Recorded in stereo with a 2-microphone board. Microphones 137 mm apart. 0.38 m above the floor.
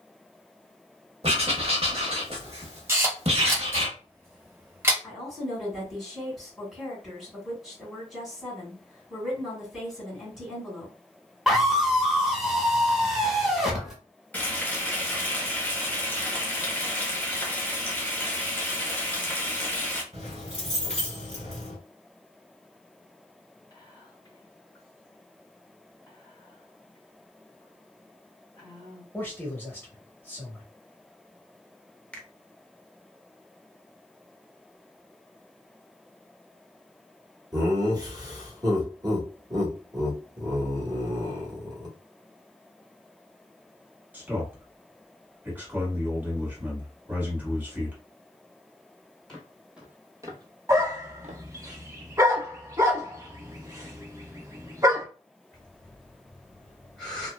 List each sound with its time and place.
1.2 s writing: 45° right (ahead or behind), 0.8 m
2.9 s a camera shutter: 15° right (ahead or behind), 1.2 m
5.0 s a woman speaking: centre (ahead or behind), 1.6 m
11.5 s a scream: centre (ahead or behind), 0.9 m
14.3 s frying: 10° left (ahead or behind), 0.9 m
20.1 s keys jangling: 50° right (ahead or behind), 1.5 m
23.7 s whispering: 25° left (ahead or behind), 1.6 m
29.1 s a man speaking: 15° left (ahead or behind), 1.0 m
32.1 s a finger snap: 10° left (ahead or behind), 0.6 m
37.5 s laughter: 25° right (ahead or behind), 1.2 m
44.1 s a man speaking: 10° right (ahead or behind), 1.2 m
49.3 s footsteps: 5° left (ahead or behind), 1.1 m; by 51.4 s 70° right (ahead or behind), 0.9 m
50.7 s a dog barking: 25° right (ahead or behind), 0.7 m
55.5 s breathing: 5° left (ahead or behind), 1.4 m